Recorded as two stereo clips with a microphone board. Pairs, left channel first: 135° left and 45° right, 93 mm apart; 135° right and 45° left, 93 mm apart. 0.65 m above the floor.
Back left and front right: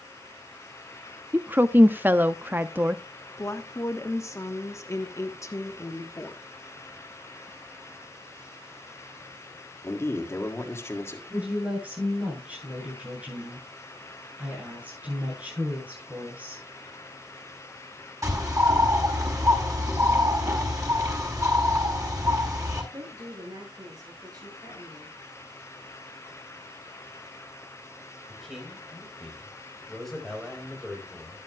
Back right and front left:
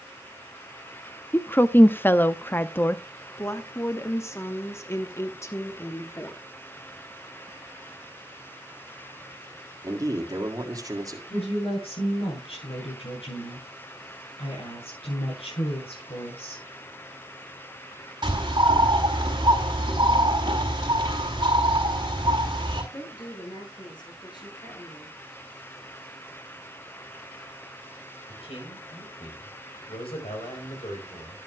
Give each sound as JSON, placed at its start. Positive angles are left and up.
{"t": 1.3, "sound": "a woman speaking", "azimuth_deg": -90, "distance_m": 0.5}
{"t": 3.4, "sound": "a woman speaking", "azimuth_deg": 175, "distance_m": 1.2}
{"t": 9.8, "sound": "a man speaking", "azimuth_deg": 80, "distance_m": 1.7}
{"t": 11.3, "sound": "a woman speaking", "azimuth_deg": -120, "distance_m": 9.5}
{"t": 18.2, "sound": "a bird", "azimuth_deg": 5, "distance_m": 4.5}
{"t": 22.9, "sound": "a woman speaking", "azimuth_deg": -95, "distance_m": 9.0}
{"t": 28.3, "sound": "a man speaking", "azimuth_deg": -140, "distance_m": 3.5}